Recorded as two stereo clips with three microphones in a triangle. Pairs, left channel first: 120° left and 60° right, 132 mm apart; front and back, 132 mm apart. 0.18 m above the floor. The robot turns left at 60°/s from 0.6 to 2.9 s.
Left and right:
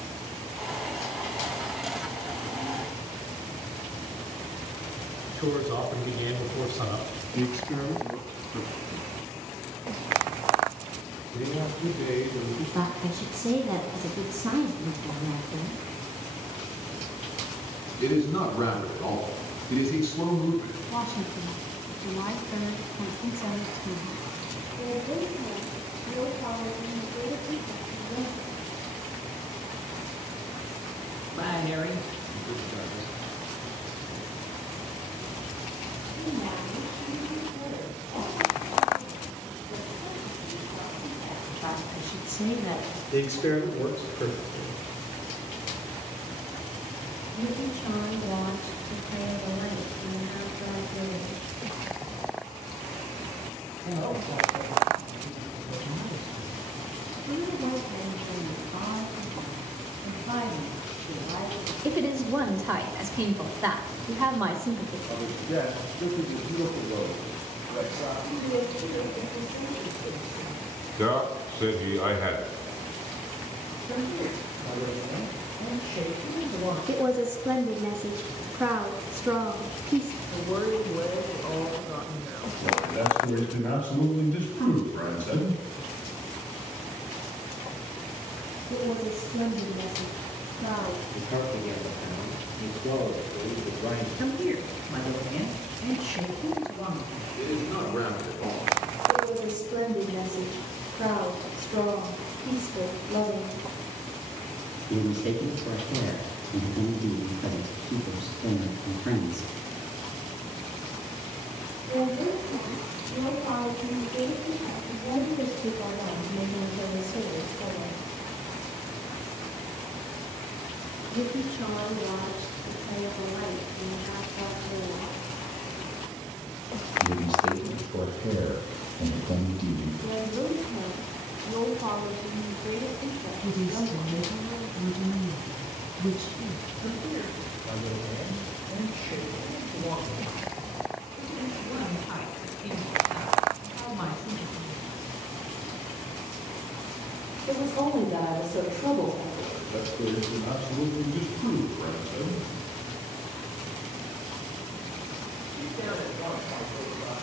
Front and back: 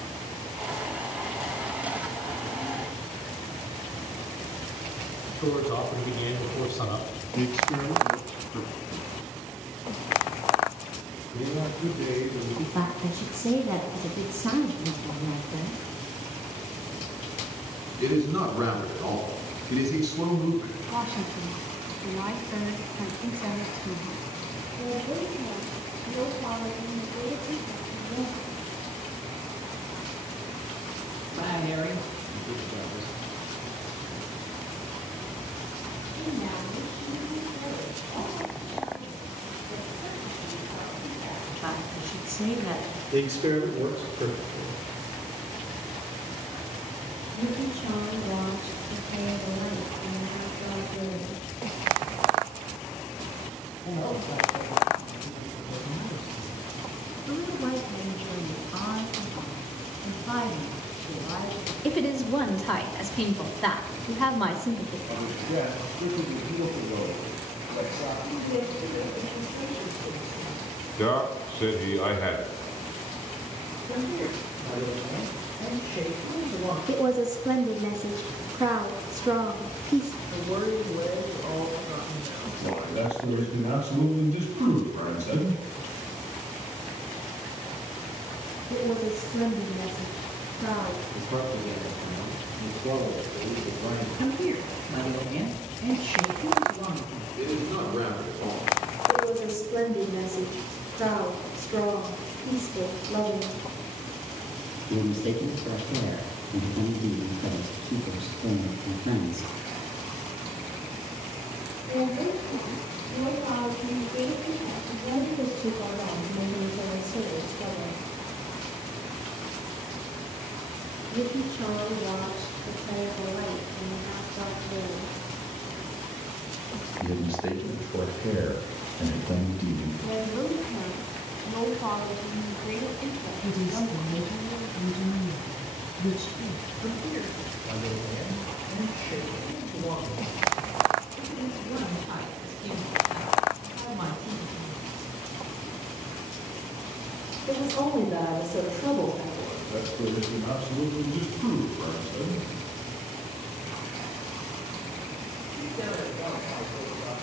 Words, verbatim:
Tours often began before sunup. The experiment worked. Day after day, there was... In fact, I should say that as a good sign of Mister Rankin. It is not rapid at all. It is a slow movement. Washington, July third, nineteen seventy-two. There is no quality in the greater people today. Bye, Harry. I should say that the experiment works perfectly. Little John watched the pale light in the library. Hello, Doctor The little white hen journeyed on and on, and finally she arrived. If it is one type as painful as that, you have my sympathy. Oh, yes, this is a beautiful road. Let's uh, Doc, said he, I had it. Come here, my little man, and shake hands along. It was a splendid message. Proud, strong, peaceful. The worried way is all forgotten now. Why, that story's been absolutely disproved, Branson. It was a splendid message. Proud. His heart began to pound. He swallowed it till he was right. Come here, my little man, and shake hands along with me. It is not rapid at all. It was a splendid message. Proud, strong, peaceful, loving. You were mistaken for a hare, and had done a deed in presence of keepers, women, and friends. There are those times, no quality in the greatest detective. Why did this take our long to make him so silly, stubborn? Ricky Chong watched the play of the light in the half-dark room. He had mistaken it for a hare, and had done the deed. Red Lily Parent, no followed him in the greatest interest. It is the little wooden leg, which he, from here, my little man, and shake hands along with me. If it is one type as painful as that, have my sympathy. It was only that I was so troubled. That story's been absolutely disproved, Branson. Sit down at once, my good doctor.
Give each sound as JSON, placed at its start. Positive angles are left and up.
{"t": 5.3, "sound": "a man speaking", "azimuth_deg": -40, "distance_m": 1.3}
{"t": 7.3, "sound": "a man speaking", "azimuth_deg": 75, "distance_m": 1.2}
{"t": 11.3, "sound": "a man speaking", "azimuth_deg": -170, "distance_m": 1.0}
{"t": 12.7, "sound": "a woman speaking", "azimuth_deg": -120, "distance_m": 1.3}
{"t": 18.0, "sound": "a man speaking", "azimuth_deg": 160, "distance_m": 1.8}
{"t": 20.9, "sound": "a woman speaking", "azimuth_deg": 135, "distance_m": 1.0}
{"t": 24.8, "sound": "a woman speaking", "azimuth_deg": -135, "distance_m": 3.5}
{"t": 31.3, "sound": "a man speaking", "azimuth_deg": -150, "distance_m": 3.0}
{"t": 36.1, "sound": "a woman speaking", "azimuth_deg": -105, "distance_m": 3.5}
{"t": 41.6, "sound": "a woman speaking", "azimuth_deg": 140, "distance_m": 1.3}
{"t": 43.1, "sound": "a man speaking", "azimuth_deg": -175, "distance_m": 2.5}
{"t": 47.3, "sound": "a woman speaking", "azimuth_deg": -170, "distance_m": 2.5}
{"t": 53.9, "sound": "a man speaking", "azimuth_deg": -40, "distance_m": 1.3}
{"t": 57.3, "sound": "a woman speaking", "azimuth_deg": -90, "distance_m": 2.5}
{"t": 61.8, "sound": "a woman speaking", "azimuth_deg": -90, "distance_m": 1.3}
{"t": 65.1, "sound": "a man speaking", "azimuth_deg": -155, "distance_m": 1.7}
{"t": 68.2, "sound": "a woman speaking", "azimuth_deg": -170, "distance_m": 2.5}
{"t": 71.0, "sound": "a man speaking", "azimuth_deg": -55, "distance_m": 1.3}
{"t": 73.9, "sound": "a man speaking", "azimuth_deg": -110, "distance_m": 3.0}
{"t": 76.9, "sound": "a woman speaking", "azimuth_deg": -125, "distance_m": 1.7}
{"t": 80.3, "sound": "a woman speaking", "azimuth_deg": -160, "distance_m": 1.7}
{"t": 82.6, "sound": "a man speaking", "azimuth_deg": -165, "distance_m": 3.0}
{"t": 88.7, "sound": "a woman speaking", "azimuth_deg": -90, "distance_m": 2.5}
{"t": 91.1, "sound": "a man speaking", "azimuth_deg": -155, "distance_m": 2.5}
{"t": 94.2, "sound": "a man speaking", "azimuth_deg": -145, "distance_m": 2.5}
{"t": 97.4, "sound": "a man speaking", "azimuth_deg": -175, "distance_m": 2.5}
{"t": 99.1, "sound": "a woman speaking", "azimuth_deg": -115, "distance_m": 3.0}
{"t": 104.9, "sound": "a man speaking", "azimuth_deg": -145, "distance_m": 3.0}
{"t": 111.9, "sound": "a woman speaking", "azimuth_deg": 160, "distance_m": 2.0}
{"t": 115.1, "sound": "a woman speaking", "azimuth_deg": -125, "distance_m": 4.0}
{"t": 121.1, "sound": "a woman speaking", "azimuth_deg": -125, "distance_m": 2.5}
{"t": 127.0, "sound": "a man speaking", "azimuth_deg": -105, "distance_m": 2.5}
{"t": 130.0, "sound": "a woman speaking", "azimuth_deg": -90, "distance_m": 1.2}
{"t": 133.4, "sound": "a woman speaking", "azimuth_deg": 15, "distance_m": 1.2}
{"t": 136.8, "sound": "a man speaking", "azimuth_deg": -120, "distance_m": 4.0}
{"t": 141.2, "sound": "a woman speaking", "azimuth_deg": -155, "distance_m": 2.0}
{"t": 147.5, "sound": "a woman speaking", "azimuth_deg": -120, "distance_m": 3.5}
{"t": 149.3, "sound": "a man speaking", "azimuth_deg": -145, "distance_m": 4.0}
{"t": 155.5, "sound": "a man speaking", "azimuth_deg": -120, "distance_m": 3.5}